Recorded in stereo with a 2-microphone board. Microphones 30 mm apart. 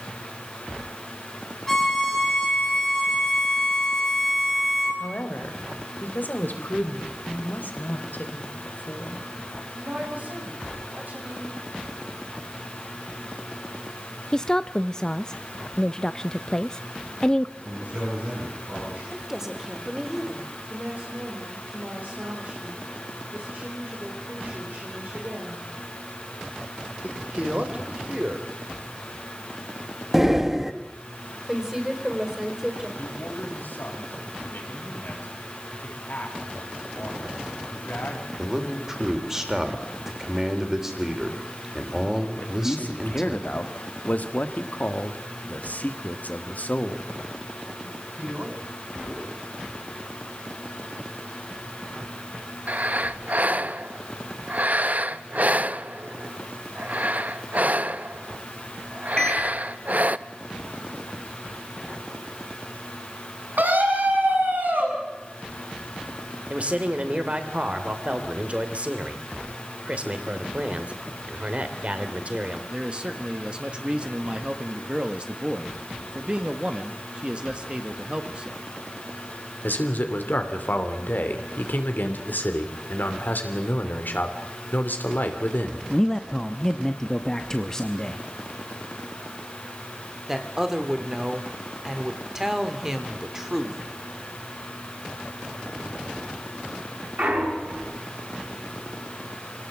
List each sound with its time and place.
1.7 s a violin: 10° left (ahead or behind), 5.5 m
5.0 s a woman speaking: 75° left (ahead or behind), 3 m
9.8 s a woman speaking: 60° right (ahead or behind), 7 m
14.3 s a woman speaking: 20° left (ahead or behind), 0.5 m
17.6 s a man speaking: 50° right (ahead or behind), 9.5 m
19.1 s a woman speaking: 15° right (ahead or behind), 3.5 m
20.7 s a woman speaking: 65° right (ahead or behind), 3.5 m
27.0 s a man speaking: 45° right (ahead or behind), 3 m
30.1 s breathing: 5° right (ahead or behind), 1.3 m
31.5 s a woman speaking: 20° right (ahead or behind), 4 m
33.0 s a man speaking: 80° left, 6.5 m
38.4 s a man speaking: 15° right (ahead or behind), 3.5 m
42.4 s a man speaking: 60° left (ahead or behind), 1.7 m
47.8 s a man speaking: 60° right (ahead or behind), 8 m
52.7 s breathing: 55° right (ahead or behind), 0.6 m
59.2 s a microwave: 30° left (ahead or behind), 6 m
63.6 s a scream: 75° right (ahead or behind), 7.5 m
66.5 s a man speaking: 40° right (ahead or behind), 2.5 m
72.7 s a man speaking: 35° right (ahead or behind), 1.4 m
79.6 s a man speaking: 80° left, 2.5 m
85.9 s a man speaking: 20° left (ahead or behind), 1.0 m
90.3 s a woman speaking: 15° right (ahead or behind), 2.5 m
97.2 s a clunk: 55° right (ahead or behind), 6.5 m